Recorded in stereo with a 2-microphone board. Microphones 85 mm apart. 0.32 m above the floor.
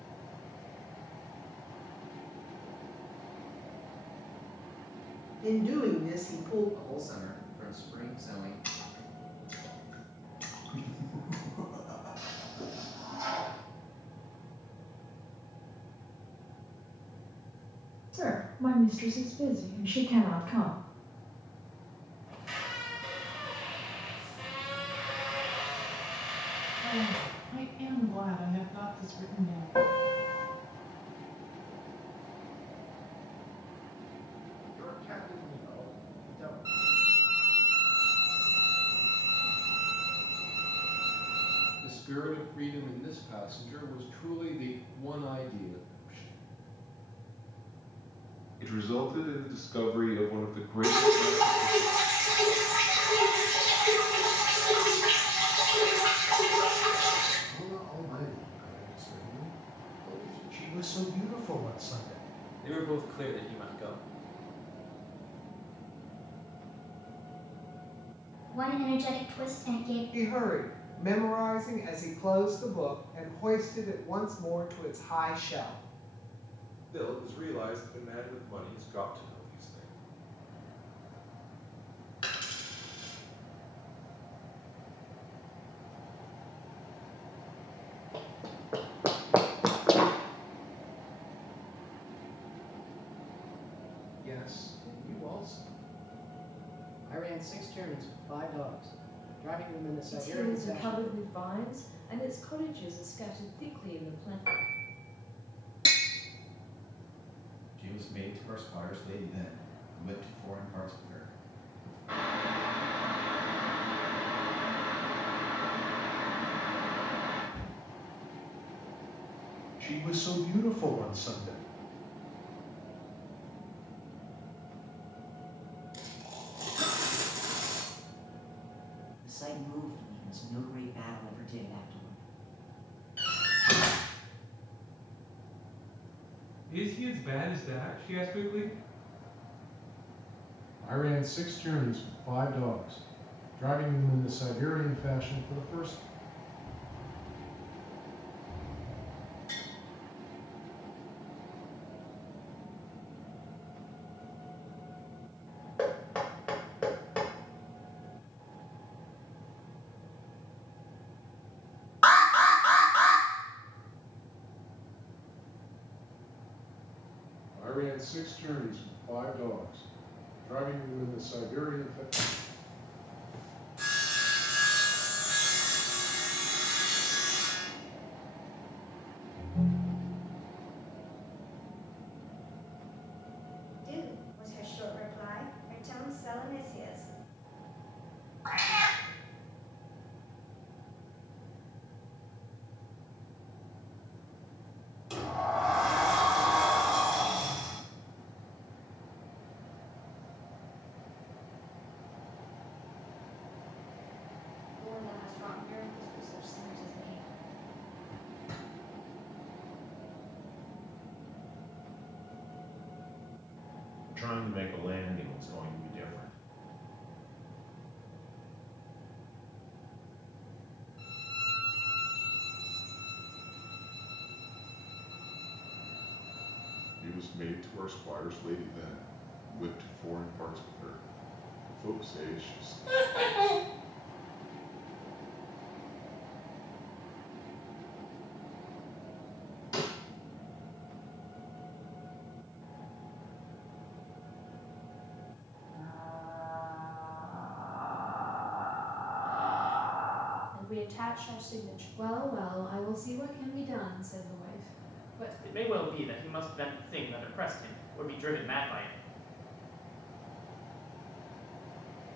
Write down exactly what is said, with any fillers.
In doing this, he pulled the whole summer from spring sowing. Sir, my mistress is busy, and she cannot come. Oh, I am glad I have got this written down. You're Captain Nemo. Don't. The spirit of freedom in this passenger was truly the one idea. It resulted in the discovery of one of the greatest Allah Almighty, cried the Switzerman. Oh, she was so beautiful on Sunday. They were both clear that he might go. One energetic twist and it gave... He hurried, memorizing as he closed the book and hoisted it once more to its high shelf. Still, it was realized that the man with money has got to know these things. Yes, and you also. I ran six journeys with five dogs, driving them in the Siberian Its hills are covered with vines, and its cottages are scattered thickly in the plain. James made it to her Squatter's Lady then, and went to foreign parts with her. She was so beautiful on Sunday. The sight moved me as no great battle ever did afterward. Is he as bad as that? She asked quickly. I ran six journeys with five dogs, driving them in the Siberian fashion for the first time. I ran six journeys with five dogs, driving them in the Siberian fashion. Do, was her short reply, her tone sullen as his. Lord, thou hast wrought miracles for such sinners as me. Trying to make a landing was going to be different. He was made to our Squatter's Lady then, and went to foreign parts with her. The folks say she's... And we attach our signature. Well, well, I will see what can be done, said the wife. But it may well be that he must vent the thing that oppressed him, or be driven mad by it.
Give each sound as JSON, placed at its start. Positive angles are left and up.
{"t": 5.4, "sound": "a woman speaking", "side_deg": -40, "distance_m": 1.1}
{"t": 6.7, "sound": "a man speaking", "side_deg": -40, "distance_m": 1.9}
{"t": 8.6, "sound": "a splash", "side_deg": 20, "distance_m": 0.6}
{"t": 10.7, "sound": "laughter", "side_deg": 40, "distance_m": 1.8}
{"t": 12.2, "sound": "a toilet flushing", "side_deg": -45, "distance_m": 1.1}
{"t": 18.1, "sound": "a woman speaking", "side_deg": -15, "distance_m": 1.0}
{"t": 22.3, "sound": "a squeak", "side_deg": -5, "distance_m": 0.6}
{"t": 26.8, "sound": "a woman speaking", "side_deg": -10, "distance_m": 1.9}
{"t": 29.8, "sound": "a piano", "side_deg": 60, "distance_m": 1.0}
{"t": 34.8, "sound": "a man speaking", "side_deg": 5, "distance_m": 1.9}
{"t": 36.6, "sound": "a violin", "side_deg": -45, "distance_m": 0.7}
{"t": 41.8, "sound": "a man speaking", "side_deg": 20, "distance_m": 1.3}
{"t": 48.6, "sound": "a man speaking", "side_deg": 40, "distance_m": 1.1}
{"t": 50.8, "sound": "dripping", "side_deg": -30, "distance_m": 2.0}
{"t": 57.5, "sound": "a man speaking", "side_deg": -45, "distance_m": 2.0}
{"t": 60.5, "sound": "a man speaking", "side_deg": -5, "distance_m": 1.1}
{"t": 62.6, "sound": "a man speaking", "side_deg": 0, "distance_m": 1.1}
{"t": 68.5, "sound": "a woman speaking", "side_deg": 25, "distance_m": 1.6}
{"t": 70.1, "sound": "a woman speaking", "side_deg": 45, "distance_m": 1.3}
{"t": 76.9, "sound": "a man speaking", "side_deg": -25, "distance_m": 2.0}
{"t": 82.2, "sound": "a dropped coin", "side_deg": 85, "distance_m": 1.1}
{"t": 88.1, "sound": "running footsteps", "side_deg": -50, "distance_m": 1.1}
{"t": 94.2, "sound": "a man speaking", "side_deg": 20, "distance_m": 1.1}
{"t": 97.0, "sound": "a man speaking", "side_deg": -5, "distance_m": 0.9}
{"t": 100.1, "sound": "a woman speaking", "side_deg": 35, "distance_m": 1.1}
{"t": 104.5, "sound": "a piano", "side_deg": -40, "distance_m": 1.6}
{"t": 105.8, "sound": "tapping", "side_deg": -75, "distance_m": 0.9}
{"t": 107.8, "sound": "a man speaking", "side_deg": -15, "distance_m": 1.9}
{"t": 112.1, "sound": "boiling", "side_deg": -20, "distance_m": 1.2}
{"t": 117.5, "sound": "a cupboard door", "side_deg": 30, "distance_m": 1.4}
{"t": 119.8, "sound": "a man speaking", "side_deg": 20, "distance_m": 0.9}
{"t": 125.9, "sound": "a dropped coin", "side_deg": -50, "distance_m": 0.5}
{"t": 129.2, "sound": "a man speaking", "side_deg": 15, "distance_m": 1.3}
{"t": 133.2, "sound": "a door slam", "side_deg": 20, "distance_m": 0.7}
{"t": 136.7, "sound": "a man speaking", "side_deg": -15, "distance_m": 1.6}
{"t": 140.8, "sound": "a man speaking", "side_deg": 15, "distance_m": 1.8}
{"t": 145.0, "sound": "an explosion", "side_deg": 35, "distance_m": 0.7}
{"t": 149.5, "sound": "tapping", "side_deg": 35, "distance_m": 2.0}
{"t": 155.8, "sound": "knocking", "side_deg": 10, "distance_m": 1.1}
{"t": 162.0, "sound": "an alarm", "side_deg": 20, "distance_m": 0.7}
{"t": 167.6, "sound": "a man speaking", "side_deg": 35, "distance_m": 1.3}
{"t": 172.1, "sound": "tearing paper", "side_deg": 5, "distance_m": 0.8}
{"t": 173.8, "sound": "sawing", "side_deg": -10, "distance_m": 1.4}
{"t": 179.4, "sound": "a ringtone", "side_deg": -50, "distance_m": 1.2}
{"t": 183.8, "sound": "a woman speaking", "side_deg": 35, "distance_m": 2.0}
{"t": 188.4, "sound": "a cat meowing", "side_deg": -25, "distance_m": 0.6}
{"t": 195.1, "sound": "a sliding door", "side_deg": -5, "distance_m": 0.7}
{"t": 204.8, "sound": "a woman speaking", "side_deg": -30, "distance_m": 2.0}
{"t": 208.1, "sound": "a drawer", "side_deg": -35, "distance_m": 2.0}
{"t": 214.1, "sound": "a man speaking", "side_deg": -25, "distance_m": 1.0}
{"t": 221.0, "sound": "a violin", "side_deg": 10, "distance_m": 1.0}
{"t": 227.0, "sound": "a man speaking", "side_deg": 5, "distance_m": 1.0}
{"t": 232.9, "sound": "laughter", "side_deg": 15, "distance_m": 1.5}
{"t": 239.7, "sound": "a snare drum", "side_deg": 50, "distance_m": 1.5}
{"t": 245.7, "sound": "frying", "side_deg": -25, "distance_m": 1.6}
{"t": 250.5, "sound": "a woman speaking", "side_deg": 30, "distance_m": 1.1}
{"t": 252.0, "sound": "a woman speaking", "side_deg": -35, "distance_m": 2.0}
{"t": 255.4, "sound": "a man speaking", "side_deg": 30, "distance_m": 1.0}